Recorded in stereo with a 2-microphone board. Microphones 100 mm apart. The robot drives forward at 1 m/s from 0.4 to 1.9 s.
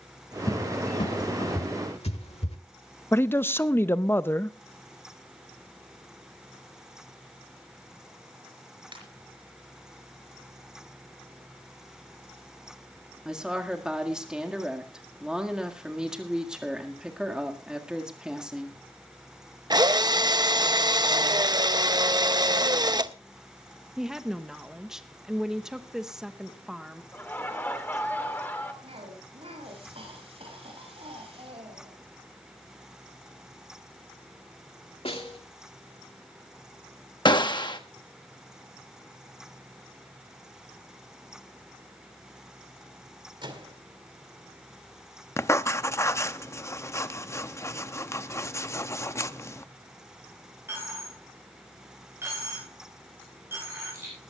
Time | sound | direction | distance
0.5 | a cupboard door | 45° left (ahead or behind) | 2 m
3.1 | a man speaking | 20° left (ahead or behind) | 0.5 m
8.9 | a ringtone | 55° right (ahead or behind) | 5.5 m
13.2 | a woman speaking | 10° right (ahead or behind) | 1.7 m
19.7 | a drill | 45° right (ahead or behind) | 0.6 m
24.0 | a woman speaking | 5° right (ahead or behind) | 0.9 m
27.1 | laughter | 20° left (ahead or behind) | 2.5 m
28.8 | a cough | 70° right (ahead or behind) | 5.5 m
35.0 | a snare drum | 65° left (ahead or behind) | 2.5 m
37.2 | a gunshot | 45° left (ahead or behind) | 1.1 m
43.4 | a microwave | 50° right (ahead or behind) | 2.5 m
45.4 | writing | 25° left (ahead or behind) | 0.5 m
50.7 | a dropped coin | 25° right (ahead or behind) | 9.5 m